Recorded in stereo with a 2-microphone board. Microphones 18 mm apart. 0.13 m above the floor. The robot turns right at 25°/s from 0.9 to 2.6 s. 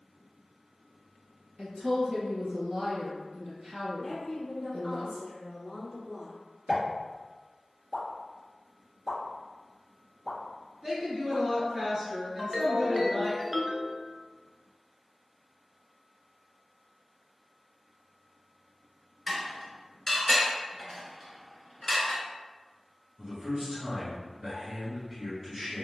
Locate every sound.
1.6 s a woman speaking: 50° right (ahead or behind), 1.9 m
4.0 s a woman speaking: 25° left (ahead or behind), 1.2 m
6.7 s a pop: 45° right (ahead or behind), 1.8 m
10.8 s a woman speaking: 30° right (ahead or behind), 1.6 m
12.4 s a ringtone: 5° right (ahead or behind), 0.6 m
19.3 s dishes clattering: 15° left (ahead or behind), 0.9 m
23.2 s a man speaking: 35° right (ahead or behind), 1.3 m